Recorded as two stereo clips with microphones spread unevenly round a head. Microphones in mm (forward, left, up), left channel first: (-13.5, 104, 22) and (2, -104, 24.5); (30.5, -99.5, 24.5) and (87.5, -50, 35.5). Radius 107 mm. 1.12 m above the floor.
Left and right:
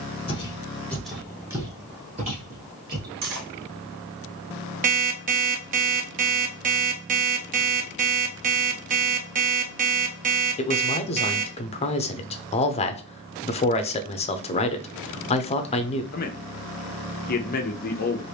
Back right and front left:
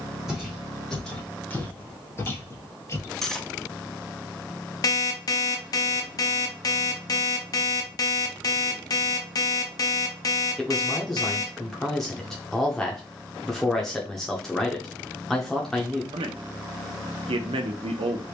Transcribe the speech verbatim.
It was my design to comprise in it all that, before I set myself to write it, I thought I knew. I mean, he invented the old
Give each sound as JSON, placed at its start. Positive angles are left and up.
{"t": 0.3, "sound": "footsteps", "azimuth_deg": 90, "distance_m": 1.1}
{"t": 3.2, "sound": "cutlery clinking", "azimuth_deg": -50, "distance_m": 1.1}
{"t": 4.8, "sound": "an alarm clock", "azimuth_deg": -120, "distance_m": 0.6}
{"t": 10.6, "sound": "a man speaking", "azimuth_deg": 145, "distance_m": 0.6}
{"t": 16.1, "sound": "a man speaking", "azimuth_deg": 45, "distance_m": 0.7}